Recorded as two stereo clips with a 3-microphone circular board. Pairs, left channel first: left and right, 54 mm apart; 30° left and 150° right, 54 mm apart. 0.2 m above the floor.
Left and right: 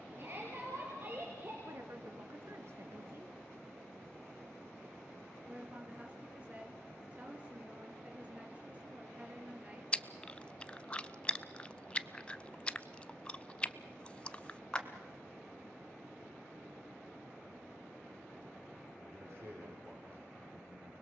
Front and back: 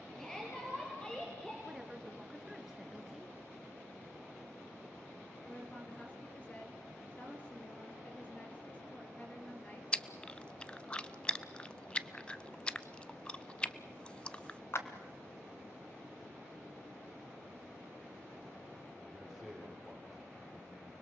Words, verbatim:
Whatever the book of first that we see. Whereupon the housekeeper said, tell us, Signor, that his Majesty's court gathering on night.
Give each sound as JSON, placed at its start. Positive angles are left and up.
{"t": 0.2, "sound": "a shout", "azimuth_deg": -50, "distance_m": 3.0}
{"t": 1.6, "sound": "a woman speaking", "azimuth_deg": -65, "distance_m": 2.5}
{"t": 5.5, "sound": "a woman speaking", "azimuth_deg": -30, "distance_m": 4.0}
{"t": 9.9, "sound": "chewing", "azimuth_deg": 60, "distance_m": 0.6}
{"t": 14.7, "sound": "a clap", "azimuth_deg": 20, "distance_m": 1.4}
{"t": 19.0, "sound": "a man speaking", "azimuth_deg": -60, "distance_m": 6.0}